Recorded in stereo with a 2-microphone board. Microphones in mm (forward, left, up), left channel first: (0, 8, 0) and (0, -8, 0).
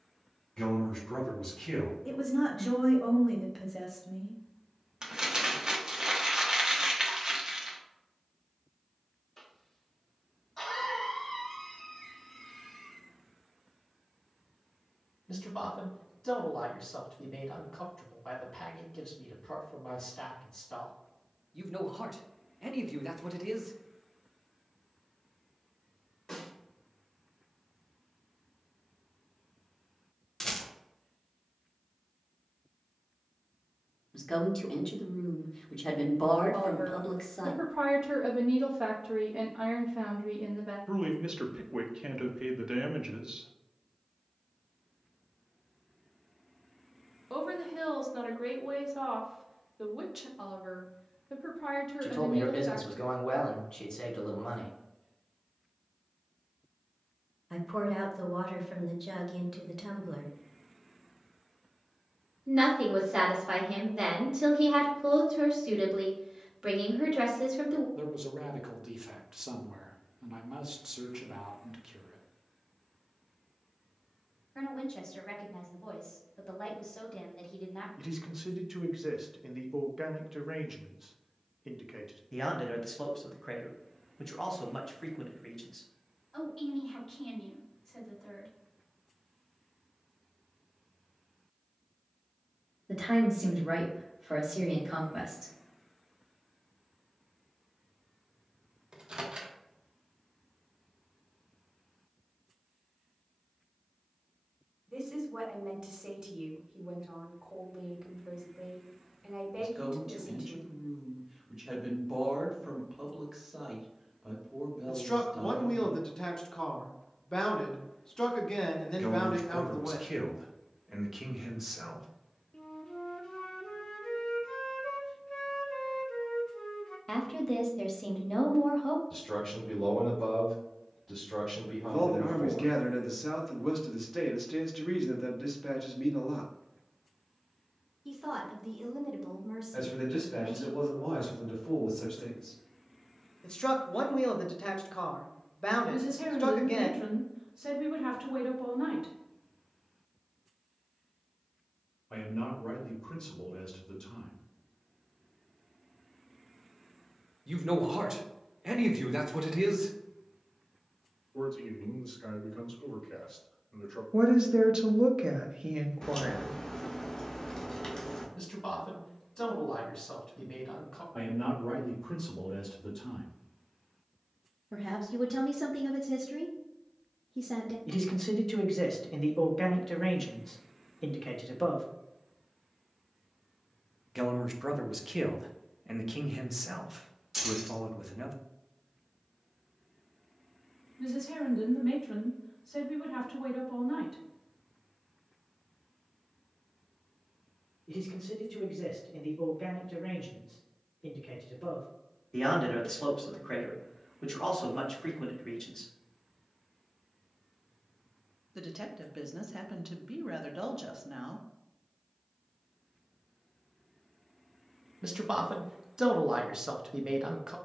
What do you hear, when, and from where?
0.6 s a man speaking: 50° left (ahead or behind), 1.9 m; by 1.9 s 40° left (ahead or behind), 2.5 m
2.0 s a woman speaking: 10° left (ahead or behind), 0.7 m
5.0 s crumpling: 45° right (ahead or behind), 0.8 m
9.4 s a cough: 20° left (ahead or behind), 1.2 m
15.3 s a man speaking: 45° left (ahead or behind), 1.9 m
21.5 s a man speaking: 5° right (ahead or behind), 0.7 m
26.3 s a snare drum: 35° left (ahead or behind), 1.9 m
30.4 s a rattle: 20° left (ahead or behind), 0.6 m
34.1 s a woman speaking: 40° left (ahead or behind), 1.0 m
36.5 s a woman speaking: 65° right (ahead or behind), 0.6 m
40.9 s a man speaking: 55° right (ahead or behind), 0.6 m
47.3 s a woman speaking: 15° right (ahead or behind), 0.9 m
50.4 s a woman speaking: 20° left (ahead or behind), 1.1 m
52.0 s a man speaking: 60° left (ahead or behind), 1.2 m
57.5 s a woman speaking: 10° right (ahead or behind), 0.8 m
62.5 s a woman speaking: 55° right (ahead or behind), 1.2 m
68.0 s a man speaking: 35° right (ahead or behind), 0.7 m
74.5 s a woman speaking: 60° left (ahead or behind), 1.2 m
78.0 s a man speaking: 20° right (ahead or behind), 0.6 m
82.3 s a man speaking: 15° left (ahead or behind), 0.8 m
86.3 s a woman speaking: 15° left (ahead or behind), 1.9 m
92.9 s a woman speaking: 40° right (ahead or behind), 1.3 m
98.9 s a microwave: 65° right (ahead or behind), 0.7 m
104.9 s a woman speaking: 65° right (ahead or behind), 1.5 m
109.6 s a woman speaking: 25° right (ahead or behind), 1.0 m
114.9 s a man speaking: 45° left (ahead or behind), 0.8 m
119.0 s a man speaking: 15° right (ahead or behind), 1.0 m
122.5 s a flute: 50° left (ahead or behind), 0.6 m
127.1 s a woman speaking: 30° left (ahead or behind), 0.6 m
129.1 s a man speaking: 5° left (ahead or behind), 1.4 m
131.8 s a man speaking: 5° left (ahead or behind), 0.9 m
138.1 s a woman speaking: 20° right (ahead or behind), 0.9 m
139.7 s a man speaking: 50° left (ahead or behind), 1.5 m
143.4 s a man speaking: 65° left (ahead or behind), 0.6 m
145.9 s a woman speaking: 60° right (ahead or behind), 1.5 m
152.1 s a man speaking: 50° left (ahead or behind), 1.1 m
157.5 s a man speaking: 35° right (ahead or behind), 0.8 m
161.3 s a man speaking: 35° left (ahead or behind), 1.7 m
164.1 s a woman speaking: 55° right (ahead or behind), 0.5 m
166.0 s a crack: 45° left (ahead or behind), 0.9 m
168.3 s a man speaking: 45° left (ahead or behind), 1.8 m
171.1 s a man speaking: 25° left (ahead or behind), 1.4 m
174.7 s a woman speaking: 10° left (ahead or behind), 0.5 m
177.9 s a man speaking: 15° left (ahead or behind), 0.8 m
184.2 s a man speaking: 10° right (ahead or behind), 0.6 m
187.3 s keys jangling: 25° right (ahead or behind), 1.1 m
191.0 s a woman speaking: 10° left (ahead or behind), 1.9 m
197.9 s a man speaking: 20° left (ahead or behind), 1.8 m
202.3 s a man speaking: 30° left (ahead or behind), 1.4 m
208.6 s a woman speaking: 25° right (ahead or behind), 0.6 m
215.0 s a man speaking: 40° right (ahead or behind), 0.5 m